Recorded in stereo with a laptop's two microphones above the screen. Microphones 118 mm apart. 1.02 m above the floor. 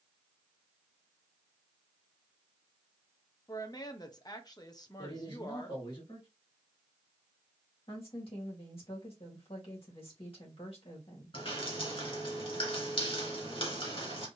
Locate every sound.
3.5 s a woman speaking: 30° left (ahead or behind), 0.7 m
5.0 s a man speaking: 45° left (ahead or behind), 2 m
7.9 s a woman speaking: 50° left (ahead or behind), 1.7 m
11.3 s dripping: 45° left (ahead or behind), 1.9 m